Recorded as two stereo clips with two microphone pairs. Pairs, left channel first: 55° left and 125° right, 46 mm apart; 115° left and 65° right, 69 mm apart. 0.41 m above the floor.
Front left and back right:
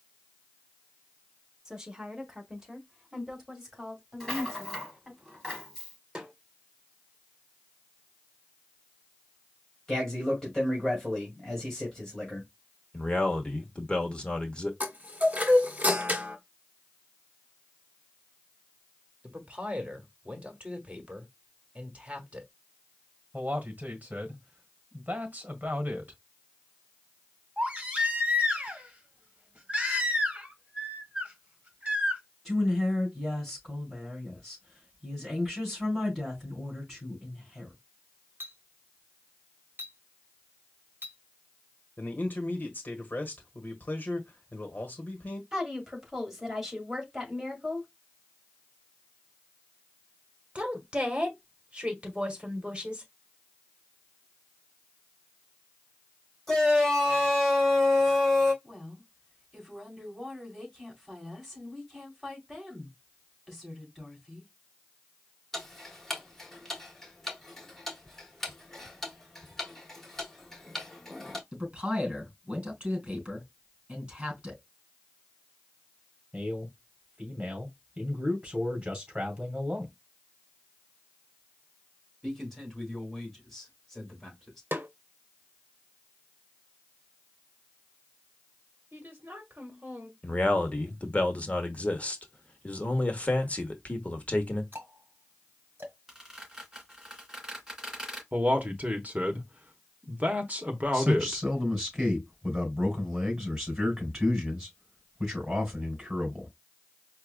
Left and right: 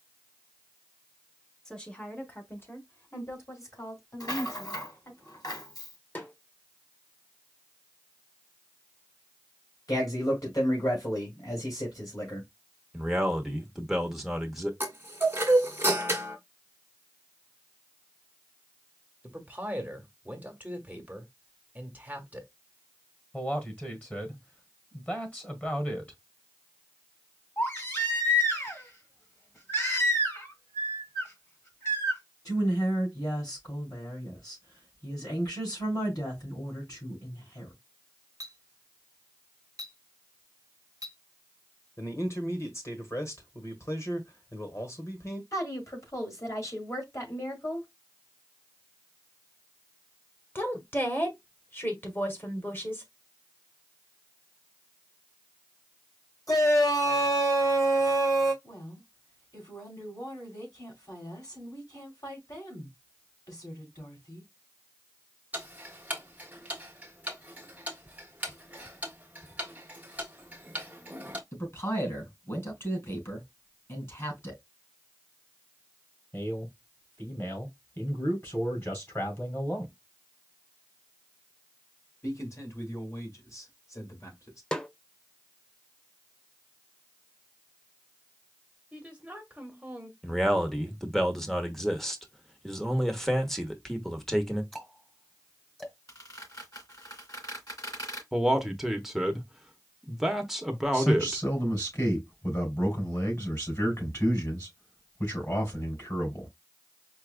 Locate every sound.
1.6 s a woman speaking: 175° left, 1.0 m; by 5.2 s 150° left, 3 m
4.2 s a rattle: 135° left, 4 m
6.2 s a snare drum: 165° left, 1.2 m
9.9 s a man speaking: 130° left, 1.9 m
12.9 s a man speaking: 25° left, 0.9 m
14.8 s a chime: 100° right, 1.5 m
19.2 s a man speaking: 105° right, 1.3 m
23.3 s a man speaking: straight behind, 1.6 m
27.6 s a baby crying: 170° left, 2 m
32.5 s a woman speaking: 140° left, 3 m
38.4 s a clink: 90° right, 0.7 m
42.0 s a man speaking: 90° left, 1.2 m
45.5 s a woman speaking: 150° left, 1.9 m
50.5 s a woman speaking: 170° left, 1.6 m
56.5 s a shout: 140° left, 2.5 m
58.6 s a woman speaking: 145° left, 3 m
65.5 s ticking: 15° right, 1.0 m
71.5 s a man speaking: 165° left, 3 m
76.3 s a man speaking: 160° left, 2.5 m
82.2 s a man speaking: 135° left, 2.0 m
84.7 s a snare drum: 170° right, 0.5 m
88.9 s a woman speaking: 140° right, 1.4 m
90.2 s a man speaking: 40° left, 1.0 m
94.7 s ticking: 160° right, 1.2 m
96.1 s a squeak: 150° left, 3 m
98.3 s a man speaking: 150° right, 0.8 m
100.9 s a man speaking: 150° left, 3.5 m